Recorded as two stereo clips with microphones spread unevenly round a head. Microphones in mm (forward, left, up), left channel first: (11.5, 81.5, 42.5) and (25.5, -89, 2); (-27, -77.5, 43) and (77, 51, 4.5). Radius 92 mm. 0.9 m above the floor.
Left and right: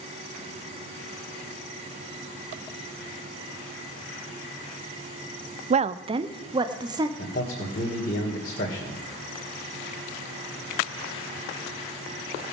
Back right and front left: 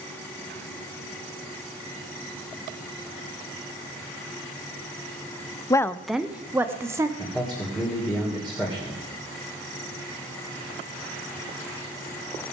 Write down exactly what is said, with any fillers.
Well, then, what's the sense? The thoughts were really beyond expression.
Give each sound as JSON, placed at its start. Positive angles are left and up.
{"t": 5.7, "sound": "a woman speaking", "azimuth_deg": -55, "distance_m": 0.5}
{"t": 7.2, "sound": "a man speaking", "azimuth_deg": 145, "distance_m": 2.5}